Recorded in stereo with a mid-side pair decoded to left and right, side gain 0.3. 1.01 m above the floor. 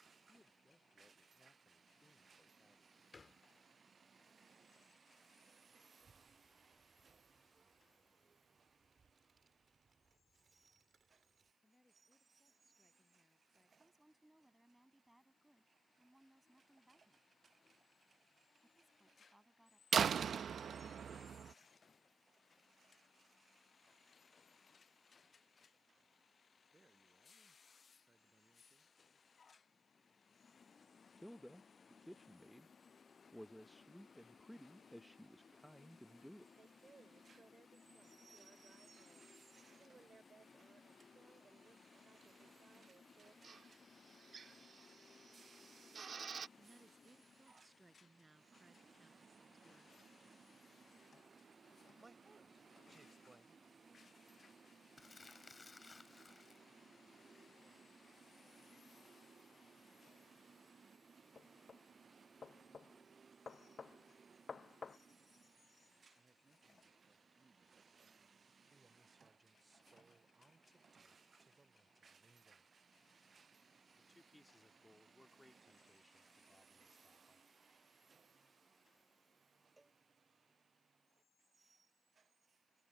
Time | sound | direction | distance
0.3 | a man speaking | 20° left | ?
3.1 | a thud | 40° left | ?
6.0 | a child speaking | 55° right | ?
11.6 | a woman speaking | 20° left | ?
13.8 | a woman speaking | 10° right | ?
19.9 | a door slam | 70° right | ?
26.7 | a man speaking | 30° right | ?
31.2 | a man speaking | straight ahead | ?
36.6 | a woman speaking | 45° right | ?
43.4 | a drill | 60° right | ?
46.6 | a woman speaking | 25° right | ?
52.0 | a man speaking | 35° right | ?
55.0 | crumpling | 30° left | ?
61.4 | knocking | 50° left | ?
66.2 | a man speaking | 40° right | ?
68.7 | a man speaking | 35° right | ?
73.9 | a man speaking | 15° left | ?
79.8 | a cowbell | 25° right | ?